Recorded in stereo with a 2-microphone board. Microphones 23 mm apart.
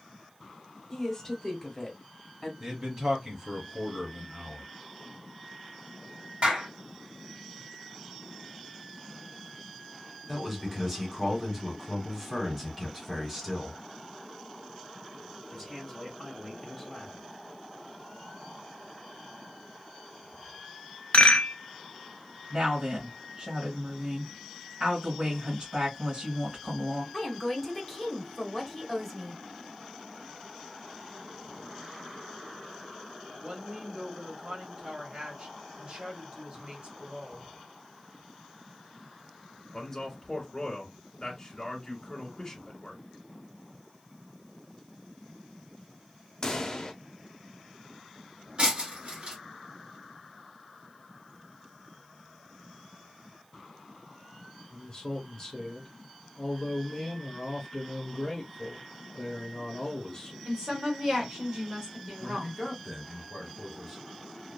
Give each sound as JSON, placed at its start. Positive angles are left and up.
{"t": 0.9, "sound": "a woman speaking", "side_deg": 15, "distance_m": 1.0}
{"t": 2.6, "sound": "a man speaking", "side_deg": -20, "distance_m": 1.2}
{"t": 6.4, "sound": "a clap", "side_deg": -55, "distance_m": 2.0}
{"t": 10.3, "sound": "a man speaking", "side_deg": 0, "distance_m": 1.2}
{"t": 15.5, "sound": "a man speaking", "side_deg": -5, "distance_m": 0.9}
{"t": 21.1, "sound": "a rattle", "side_deg": 65, "distance_m": 0.5}
{"t": 22.5, "sound": "a woman speaking", "side_deg": -40, "distance_m": 1.5}
{"t": 27.1, "sound": "a woman speaking", "side_deg": 5, "distance_m": 0.9}
{"t": 33.4, "sound": "a woman speaking", "side_deg": -40, "distance_m": 1.2}
{"t": 39.7, "sound": "a man speaking", "side_deg": 20, "distance_m": 1.4}
{"t": 46.4, "sound": "a pop", "side_deg": 30, "distance_m": 0.7}
{"t": 48.6, "sound": "breaking glass", "side_deg": -50, "distance_m": 1.1}
{"t": 54.7, "sound": "a man speaking", "side_deg": 20, "distance_m": 0.9}
{"t": 60.5, "sound": "a woman speaking", "side_deg": -25, "distance_m": 1.4}
{"t": 62.2, "sound": "a man speaking", "side_deg": -5, "distance_m": 1.2}